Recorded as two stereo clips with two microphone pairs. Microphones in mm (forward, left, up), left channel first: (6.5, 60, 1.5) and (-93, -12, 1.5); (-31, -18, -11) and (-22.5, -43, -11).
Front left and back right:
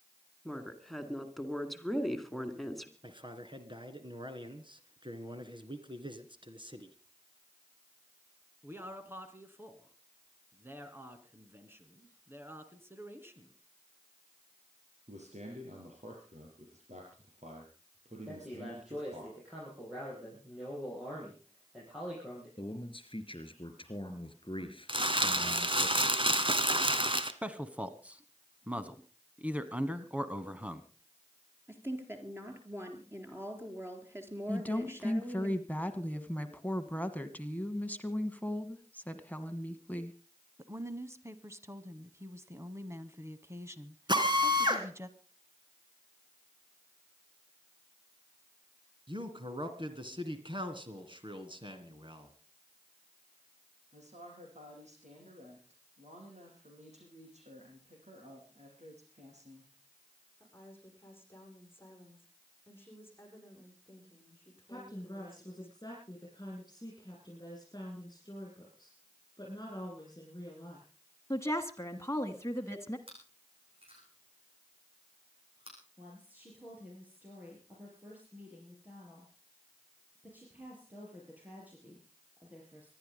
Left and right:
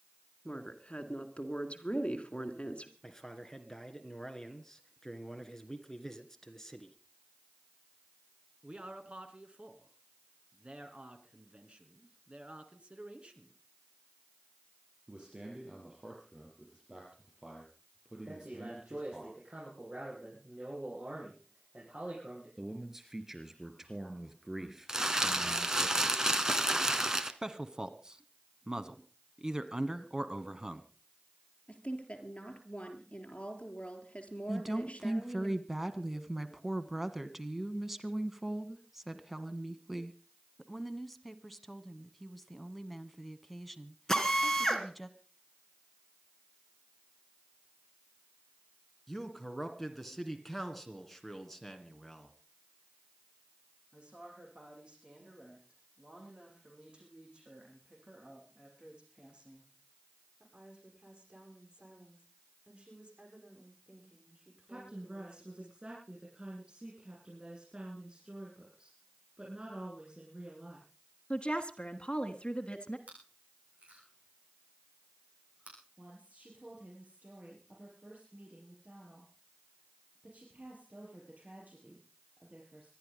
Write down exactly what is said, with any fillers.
Margaret had not the words ready for an answer. My father had died at New Orleans during one of his weekly visits to the city. We are a party of four. There are conventions, there are considerations. He was standing on the hearthrug with his back to the fire, putting Betsy his laughed joyously at the comical rout of the noble army, and Polychrome... The woman's features were torn with grief. Special faults. Muzzle. Either under or overhung. I think that not one in all the world has more... You don't think very badly of my poor brother, do you, Mister Wingfold? Said Helen meekly. But when the newspapers told him that he was the only man for the occasion, how could he just... You corrupted the city council, shrilled Samuel. I saw her body stand erect, long enough for me to reach her and pick her up after its passing. Her eyes were cast down in silence, and she was evidently thinking as she told Captain Bryce was exactly the kind of sea captain that is found in storybooks, but not always in real life. So Jasper and Polly threw the bits... Once she told him the story of her first meeting with Donald, but she passed over the tragedy of their first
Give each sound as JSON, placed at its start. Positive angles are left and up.
{"t": 0.5, "sound": "a woman speaking", "azimuth_deg": 125, "distance_m": 1.9}
{"t": 3.0, "sound": "a man speaking", "azimuth_deg": 180, "distance_m": 2.0}
{"t": 8.6, "sound": "a man speaking", "azimuth_deg": -80, "distance_m": 2.0}
{"t": 15.1, "sound": "a man speaking", "azimuth_deg": -130, "distance_m": 4.0}
{"t": 18.3, "sound": "a man speaking", "azimuth_deg": -60, "distance_m": 6.5}
{"t": 22.6, "sound": "a man speaking", "azimuth_deg": -5, "distance_m": 3.0}
{"t": 24.9, "sound": "crumpling", "azimuth_deg": -130, "distance_m": 1.1}
{"t": 27.4, "sound": "a man speaking", "azimuth_deg": -80, "distance_m": 1.1}
{"t": 31.7, "sound": "a woman speaking", "azimuth_deg": 150, "distance_m": 3.5}
{"t": 34.5, "sound": "a woman speaking", "azimuth_deg": -20, "distance_m": 1.3}
{"t": 40.6, "sound": "a woman speaking", "azimuth_deg": -160, "distance_m": 1.1}
{"t": 44.1, "sound": "a drill", "azimuth_deg": 180, "distance_m": 2.5}
{"t": 49.1, "sound": "a man speaking", "azimuth_deg": -165, "distance_m": 2.5}
{"t": 53.9, "sound": "a woman speaking", "azimuth_deg": -125, "distance_m": 9.0}
{"t": 60.4, "sound": "a woman speaking", "azimuth_deg": -35, "distance_m": 8.0}
{"t": 64.7, "sound": "a woman speaking", "azimuth_deg": -20, "distance_m": 6.5}
{"t": 71.3, "sound": "a woman speaking", "azimuth_deg": 90, "distance_m": 1.2}
{"t": 73.1, "sound": "chewing", "azimuth_deg": -105, "distance_m": 8.0}
{"t": 76.0, "sound": "a woman speaking", "azimuth_deg": -70, "distance_m": 5.0}